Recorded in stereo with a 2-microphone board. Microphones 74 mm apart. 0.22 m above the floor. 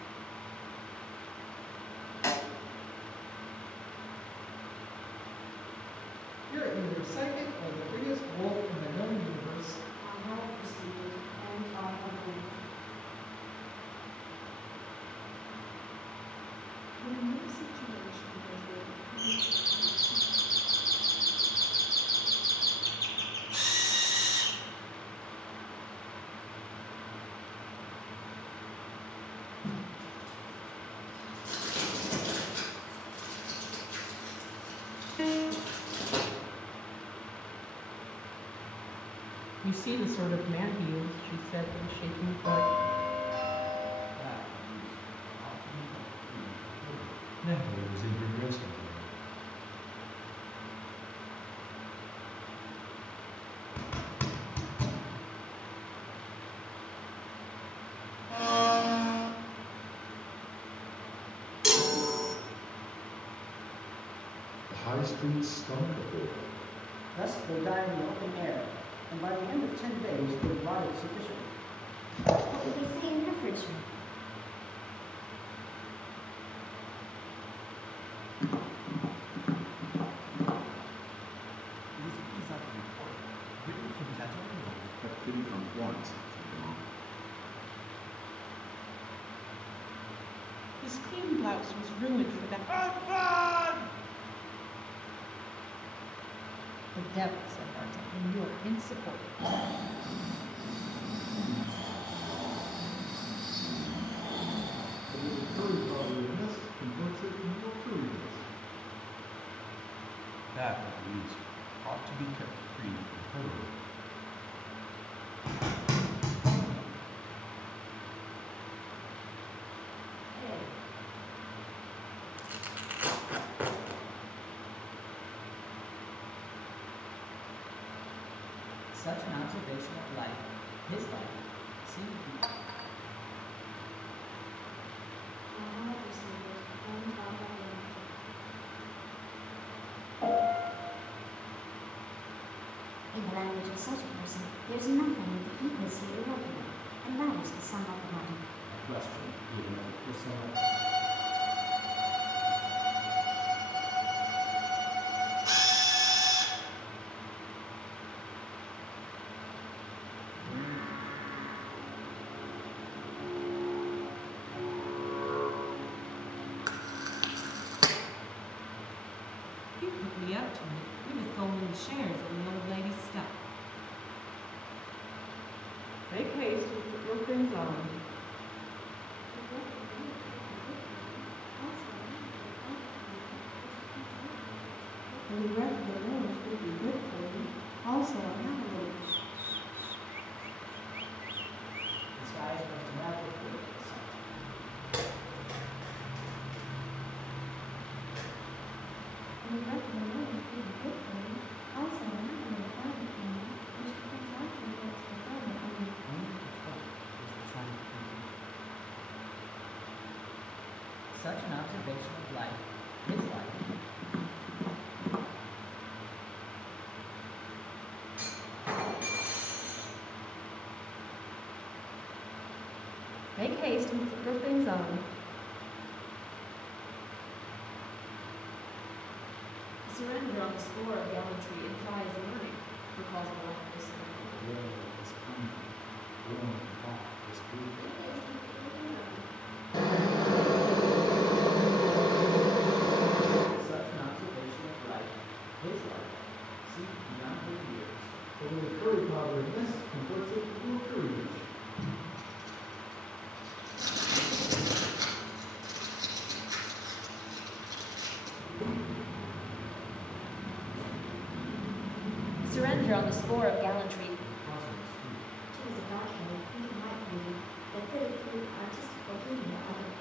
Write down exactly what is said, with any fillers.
You're in your second of the biggest wolf in the known universe. I have proceeded and are aboard. When a new situation was ready, You see the sort of man he is, she said with a shaking foot. That is awfully helpful. Never was interested in it. The High Street stunk of oil. Thus they died in the open air, and by the end of ten days they rotted sufficiently. What would they say in Herefordshire? This is that report, written from Chattanooga. But written from Florence, said the monk. His clean blouse was ruined for that. Unfun! The devil, said D'Artagnan, you are insupportable. A little curry-powder in this converts it into a curry dish. That, at least, ought to be kept free from her. Hey. Such an observation of life, his life, seemed to be... I have proceeded, and are aboard. In the language of such a person, there's nothing heedlessly irregular, and that is to sum up the matter. A question, even if it were somewhat... Put me up to it, we was going shares on the old lady's stuff. Make haste and put your things on. If nothing more could be hoped for, also a habit of quiet and life which depends largely for its fulfillment. If nothing more could be good for you, also a habit of... The sky is most elaborate grey at the sight. If nothing more could be good for you, also a habit of quiet and life which depends largely for its fulfillment on the... Only a twelfth was the triumph complete. Such an observation of life, his life. Make haste and put your things on. The surrender on the score of gallantry implies learning, recalls the Lavender surrender. Rare was comfort, born oft was grief. Make haste and put your things on. Such an observation of life, his life, seemed beyond her years. A little curry powder in this converts it into a curry dish. Surrender on the score of gallantry. Crossing the street. She was a dark-haired, pink and white beauty that fitted through the artistic bohemia of an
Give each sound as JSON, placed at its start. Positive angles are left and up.
{"t": 2.2, "sound": "a snare drum", "side_deg": 40, "distance_m": 0.6}
{"t": 6.5, "sound": "a woman speaking", "side_deg": 35, "distance_m": 1.9}
{"t": 10.0, "sound": "a woman speaking", "side_deg": -10, "distance_m": 4.5}
{"t": 17.0, "sound": "a woman speaking", "side_deg": 55, "distance_m": 1.9}
{"t": 19.2, "sound": "a doorbell", "side_deg": 45, "distance_m": 2.5}
{"t": 23.5, "sound": "a drill", "side_deg": -15, "distance_m": 4.0}
{"t": 29.6, "sound": "tape being pulled", "side_deg": 25, "distance_m": 5.0}
{"t": 35.2, "sound": "a piano", "side_deg": 5, "distance_m": 0.8}
{"t": 39.6, "sound": "a woman speaking", "side_deg": 30, "distance_m": 1.5}
{"t": 41.6, "sound": "a bell", "side_deg": -80, "distance_m": 2.5}
{"t": 44.2, "sound": "a man speaking", "side_deg": -40, "distance_m": 2.5}
{"t": 47.4, "sound": "a man speaking", "side_deg": 30, "distance_m": 1.9}
{"t": 53.8, "sound": "a zipper", "side_deg": 25, "distance_m": 2.5}
{"t": 58.3, "sound": "a blender", "side_deg": 25, "distance_m": 1.0}
{"t": 61.6, "sound": "a chime", "side_deg": -5, "distance_m": 1.5}
{"t": 64.7, "sound": "a man speaking", "side_deg": 55, "distance_m": 2.0}
{"t": 67.2, "sound": "a man speaking", "side_deg": -10, "distance_m": 1.5}
{"t": 70.4, "sound": "a thud", "side_deg": 15, "distance_m": 1.6}
{"t": 72.5, "sound": "a woman speaking", "side_deg": 20, "distance_m": 1.7}
{"t": 78.4, "sound": "tapping", "side_deg": 60, "distance_m": 0.8}
{"t": 82.0, "sound": "a man speaking", "side_deg": -15, "distance_m": 1.2}
{"t": 85.0, "sound": "a man speaking", "side_deg": -50, "distance_m": 1.5}
{"t": 90.8, "sound": "a woman speaking", "side_deg": 5, "distance_m": 1.1}
{"t": 92.7, "sound": "a shout", "side_deg": 10, "distance_m": 1.0}
{"t": 97.0, "sound": "a woman speaking", "side_deg": 0, "distance_m": 0.9}
{"t": 99.4, "sound": "snoring", "side_deg": -70, "distance_m": 3.0}
{"t": 105.1, "sound": "a man speaking", "side_deg": -65, "distance_m": 2.5}
{"t": 110.5, "sound": "a man speaking", "side_deg": -15, "distance_m": 1.2}
{"t": 115.5, "sound": "a zipper", "side_deg": -10, "distance_m": 4.5}
{"t": 120.3, "sound": "a woman speaking", "side_deg": 15, "distance_m": 4.0}
{"t": 122.4, "sound": "tearing paper", "side_deg": -25, "distance_m": 1.3}
{"t": 128.9, "sound": "a man speaking", "side_deg": 40, "distance_m": 1.6}
{"t": 132.4, "sound": "a clink", "side_deg": -25, "distance_m": 1.0}
{"t": 135.5, "sound": "a woman speaking", "side_deg": -65, "distance_m": 4.0}
{"t": 140.2, "sound": "a piano", "side_deg": 35, "distance_m": 2.0}
{"t": 143.1, "sound": "a woman speaking", "side_deg": -25, "distance_m": 2.0}
{"t": 148.7, "sound": "a man speaking", "side_deg": -65, "distance_m": 3.0}
{"t": 150.5, "sound": "a violin", "side_deg": -65, "distance_m": 3.0}
{"t": 155.4, "sound": "a drill", "side_deg": -55, "distance_m": 1.5}
{"t": 160.3, "sound": "singing", "side_deg": -85, "distance_m": 1.0}
{"t": 166.7, "sound": "chewing", "side_deg": -65, "distance_m": 0.8}
{"t": 169.8, "sound": "a woman speaking", "side_deg": 5, "distance_m": 1.8}
{"t": 176.1, "sound": "a woman speaking", "side_deg": 25, "distance_m": 1.6}
{"t": 179.3, "sound": "a woman speaking", "side_deg": -30, "distance_m": 3.5}
{"t": 185.3, "sound": "a woman speaking", "side_deg": 45, "distance_m": 2.0}
{"t": 189.0, "sound": "a bird", "side_deg": -30, "distance_m": 0.5}
{"t": 192.2, "sound": "a man speaking", "side_deg": -40, "distance_m": 4.5}
{"t": 194.3, "sound": "footsteps", "side_deg": -30, "distance_m": 3.5}
{"t": 199.4, "sound": "a woman speaking", "side_deg": 25, "distance_m": 1.5}
{"t": 206.1, "sound": "a man speaking", "side_deg": 25, "distance_m": 1.1}
{"t": 211.1, "sound": "a man speaking", "side_deg": 20, "distance_m": 1.4}
{"t": 213.1, "sound": "tapping", "side_deg": -5, "distance_m": 0.7}
{"t": 218.2, "sound": "a clunk", "side_deg": -20, "distance_m": 1.9}
{"t": 223.4, "sound": "a woman speaking", "side_deg": -10, "distance_m": 1.1}
{"t": 229.9, "sound": "a woman speaking", "side_deg": 40, "distance_m": 2.5}
{"t": 234.2, "sound": "a man speaking", "side_deg": 50, "distance_m": 2.0}
{"t": 237.8, "sound": "a woman speaking", "side_deg": -65, "distance_m": 2.5}
{"t": 239.7, "sound": "boiling", "side_deg": 75, "distance_m": 1.9}
{"t": 243.6, "sound": "a man speaking", "side_deg": 20, "distance_m": 2.5}
{"t": 248.4, "sound": "a man speaking", "side_deg": 55, "distance_m": 2.5}
{"t": 251.8, "sound": "tape being pulled", "side_deg": -55, "distance_m": 3.0}
{"t": 258.4, "sound": "a child speaking", "side_deg": -45, "distance_m": 4.0}
{"t": 262.4, "sound": "a woman speaking", "side_deg": 15, "distance_m": 1.2}
{"t": 264.2, "sound": "a man speaking", "side_deg": -10, "distance_m": 2.5}
{"t": 265.5, "sound": "a woman speaking", "side_deg": 60, "distance_m": 2.5}